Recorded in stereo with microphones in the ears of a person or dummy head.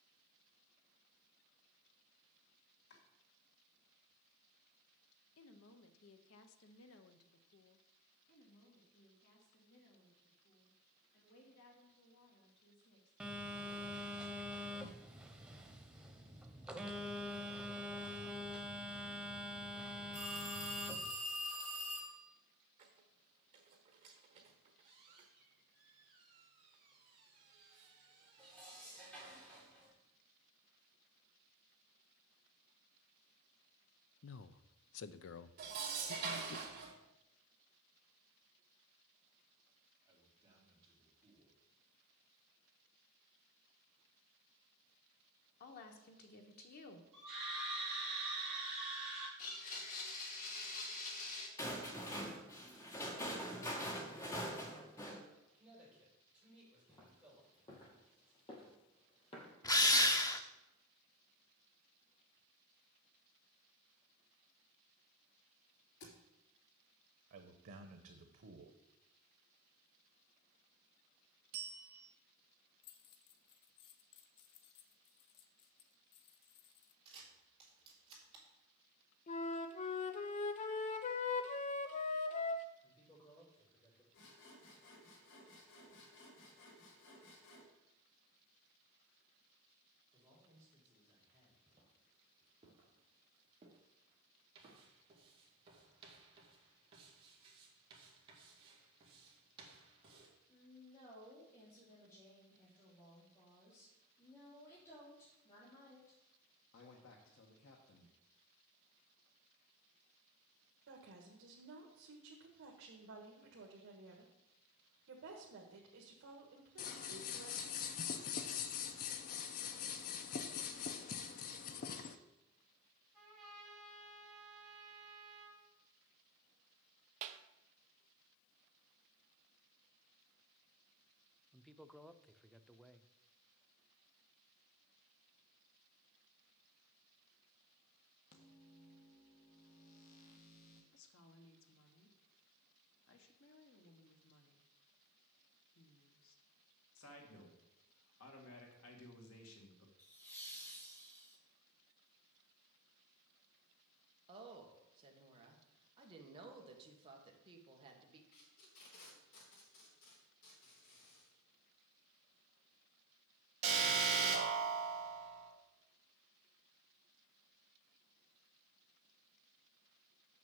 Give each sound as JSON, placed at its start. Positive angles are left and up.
{"t": 2.9, "sound": "chopping", "side_deg": 60, "distance_m": 2.5}
{"t": 5.4, "sound": "a woman speaking", "side_deg": 80, "distance_m": 0.9}
{"t": 8.3, "sound": "a woman speaking", "side_deg": 65, "distance_m": 3.0}
{"t": 13.2, "sound": "a phone buzzing", "side_deg": -5, "distance_m": 0.8}
{"t": 20.1, "sound": "a phone ringing", "side_deg": 45, "distance_m": 3.5}
{"t": 22.8, "sound": "a squeak", "side_deg": -25, "distance_m": 1.3}
{"t": 28.4, "sound": "dishes clattering", "side_deg": 10, "distance_m": 3.0}
{"t": 34.2, "sound": "a man speaking", "side_deg": 75, "distance_m": 0.6}
{"t": 35.6, "sound": "dishes clattering", "side_deg": -55, "distance_m": 2.5}
{"t": 40.0, "sound": "a man speaking", "side_deg": -20, "distance_m": 3.5}
{"t": 45.6, "sound": "a woman speaking", "side_deg": 50, "distance_m": 1.3}
{"t": 47.1, "sound": "a scream", "side_deg": 0, "distance_m": 5.5}
{"t": 49.4, "sound": "a blender", "side_deg": 50, "distance_m": 2.0}
{"t": 51.6, "sound": "a rattle", "side_deg": 20, "distance_m": 1.9}
{"t": 55.5, "sound": "a man speaking", "side_deg": -5, "distance_m": 5.5}
{"t": 56.9, "sound": "footsteps", "side_deg": 20, "distance_m": 4.0}
{"t": 59.6, "sound": "a drill", "side_deg": 15, "distance_m": 0.6}
{"t": 66.0, "sound": "a thud", "side_deg": 65, "distance_m": 3.0}
{"t": 67.3, "sound": "a man speaking", "side_deg": -60, "distance_m": 0.9}
{"t": 71.5, "sound": "a bell", "side_deg": -40, "distance_m": 1.6}
{"t": 72.8, "sound": "keys jangling", "side_deg": 55, "distance_m": 0.9}
{"t": 77.0, "sound": "a camera shutter", "side_deg": -30, "distance_m": 3.0}
{"t": 79.3, "sound": "a flute", "side_deg": 40, "distance_m": 0.7}
{"t": 82.8, "sound": "a man speaking", "side_deg": 25, "distance_m": 4.5}
{"t": 84.1, "sound": "sawing", "side_deg": 70, "distance_m": 2.5}
{"t": 90.1, "sound": "a man speaking", "side_deg": -15, "distance_m": 4.0}
{"t": 91.7, "sound": "footsteps", "side_deg": -10, "distance_m": 1.5}
{"t": 94.5, "sound": "writing", "side_deg": -30, "distance_m": 2.0}
{"t": 100.5, "sound": "a woman speaking", "side_deg": 15, "distance_m": 3.0}
{"t": 106.7, "sound": "a man speaking", "side_deg": 70, "distance_m": 1.2}
{"t": 110.9, "sound": "a woman speaking", "side_deg": -75, "distance_m": 1.6}
{"t": 116.8, "sound": "scissors", "side_deg": 45, "distance_m": 0.6}
{"t": 123.1, "sound": "a trumpet", "side_deg": 0, "distance_m": 4.5}
{"t": 127.2, "sound": "a clap", "side_deg": -40, "distance_m": 0.7}
{"t": 131.5, "sound": "a man speaking", "side_deg": 0, "distance_m": 0.5}
{"t": 138.3, "sound": "a microwave", "side_deg": 50, "distance_m": 1.5}
{"t": 140.9, "sound": "a woman speaking", "side_deg": 70, "distance_m": 1.4}
{"t": 146.9, "sound": "a man speaking", "side_deg": 85, "distance_m": 2.0}
{"t": 150.0, "sound": "laughter", "side_deg": 10, "distance_m": 2.0}
{"t": 154.3, "sound": "a woman speaking", "side_deg": -30, "distance_m": 1.6}
{"t": 158.3, "sound": "tape being pulled", "side_deg": 55, "distance_m": 3.5}
{"t": 163.6, "sound": "an alarm", "side_deg": -35, "distance_m": 2.5}